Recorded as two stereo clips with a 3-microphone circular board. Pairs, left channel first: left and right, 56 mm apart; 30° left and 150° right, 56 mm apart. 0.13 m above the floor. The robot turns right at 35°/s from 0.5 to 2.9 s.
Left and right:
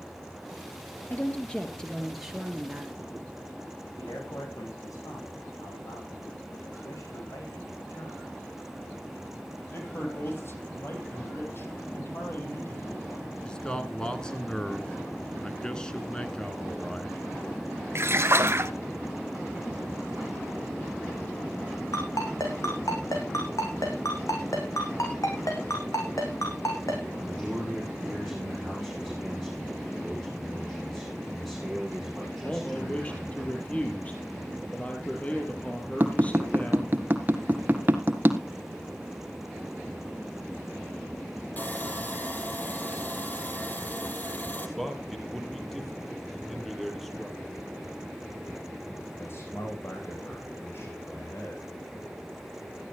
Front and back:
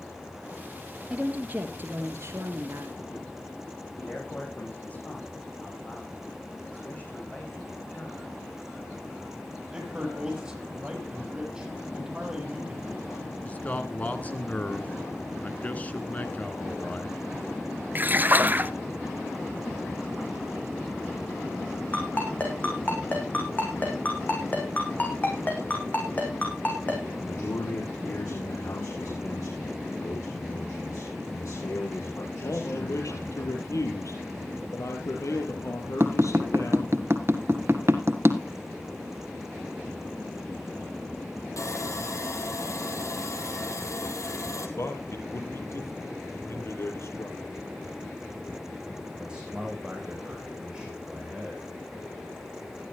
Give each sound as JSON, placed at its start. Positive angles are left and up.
{"t": 1.1, "sound": "a woman speaking", "azimuth_deg": 145, "distance_m": 2.5}
{"t": 4.0, "sound": "a man speaking", "azimuth_deg": 90, "distance_m": 8.0}
{"t": 9.7, "sound": "a man speaking", "azimuth_deg": 135, "distance_m": 5.5}
{"t": 13.4, "sound": "a man speaking", "azimuth_deg": 30, "distance_m": 1.8}
{"t": 17.9, "sound": "a splash", "azimuth_deg": -105, "distance_m": 1.0}
{"t": 21.9, "sound": "a ringtone", "azimuth_deg": 90, "distance_m": 6.0}
{"t": 27.2, "sound": "a man speaking", "azimuth_deg": 0, "distance_m": 4.5}
{"t": 32.4, "sound": "a man speaking", "azimuth_deg": 30, "distance_m": 2.5}
{"t": 36.0, "sound": "tapping", "azimuth_deg": -130, "distance_m": 1.5}
{"t": 41.6, "sound": "sawing", "azimuth_deg": 35, "distance_m": 3.0}
{"t": 44.8, "sound": "a man speaking", "azimuth_deg": 5, "distance_m": 3.5}
{"t": 49.2, "sound": "a man speaking", "azimuth_deg": 135, "distance_m": 7.5}